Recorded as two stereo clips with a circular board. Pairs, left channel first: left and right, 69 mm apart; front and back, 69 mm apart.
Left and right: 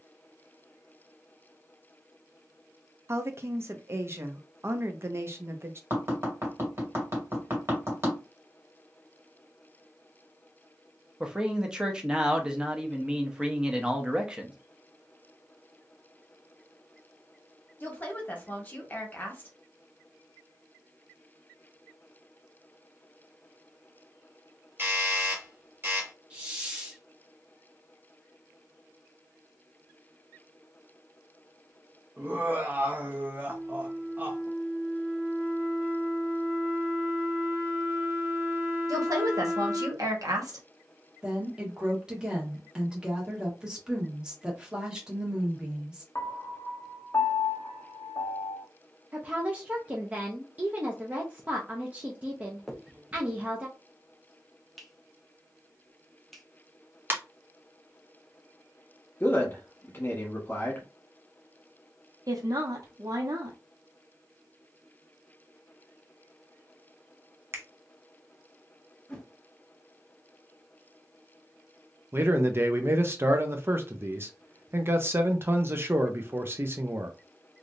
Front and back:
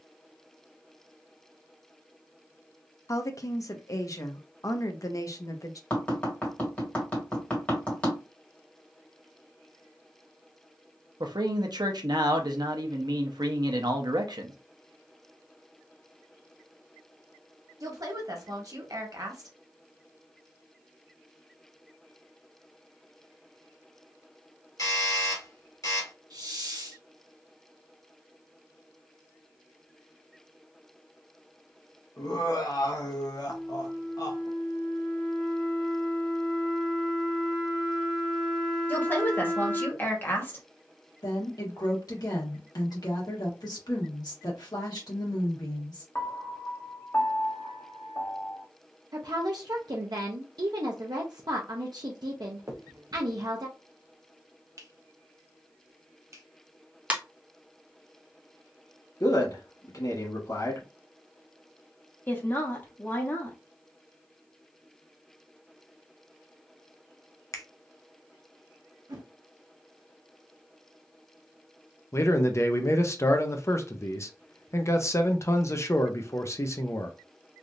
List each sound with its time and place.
3.1 s a woman speaking: 40° right, 0.7 m
5.9 s tapping: 60° right, 1.7 m
11.2 s a man speaking: 170° right, 0.8 m
17.8 s a woman speaking: 155° left, 1.2 m
24.8 s a doorbell: 30° right, 1.8 m
26.3 s a hiss: 160° right, 1.0 m
32.2 s laughter: 25° right, 1.1 m
33.5 s a flute: 75° right, 1.1 m
38.9 s a woman speaking: 60° right, 1.4 m
41.2 s a woman speaking: 10° right, 1.4 m
46.1 s a piano: 55° left, 0.7 m
49.1 s a woman speaking: 160° right, 0.7 m
52.7 s a finger snap: straight behind, 0.9 m
57.1 s a ringtone: 125° right, 0.8 m
59.2 s a man speaking: 30° left, 1.4 m
62.3 s a woman speaking: 60° right, 1.0 m
67.5 s a finger snap: 40° right, 0.7 m
69.1 s a whoosh: 165° left, 1.0 m
72.1 s a man speaking: 40° right, 0.6 m